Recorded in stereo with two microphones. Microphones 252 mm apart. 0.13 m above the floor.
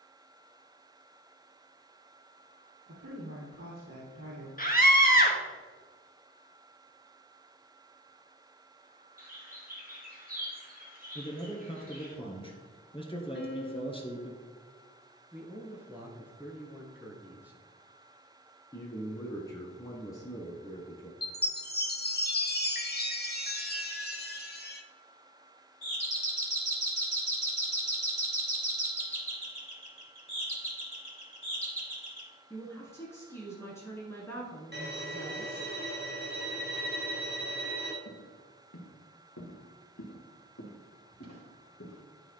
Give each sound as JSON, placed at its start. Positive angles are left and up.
{"t": 2.9, "sound": "a woman speaking", "side_deg": -65, "distance_m": 2.5}
{"t": 4.6, "sound": "a scream", "side_deg": 35, "distance_m": 1.9}
{"t": 9.2, "sound": "a bird", "side_deg": -35, "distance_m": 2.5}
{"t": 11.2, "sound": "a man speaking", "side_deg": 20, "distance_m": 1.7}
{"t": 13.3, "sound": "a piano", "side_deg": 45, "distance_m": 0.7}
{"t": 15.3, "sound": "a man speaking", "side_deg": -5, "distance_m": 1.5}
{"t": 18.7, "sound": "a man speaking", "side_deg": 15, "distance_m": 1.2}
{"t": 21.2, "sound": "a chime", "side_deg": 40, "distance_m": 1.0}
{"t": 25.8, "sound": "a doorbell", "side_deg": 25, "distance_m": 3.0}
{"t": 32.5, "sound": "a woman speaking", "side_deg": 10, "distance_m": 1.3}
{"t": 34.7, "sound": "a violin", "side_deg": -40, "distance_m": 1.3}
{"t": 38.0, "sound": "footsteps", "side_deg": 70, "distance_m": 2.0}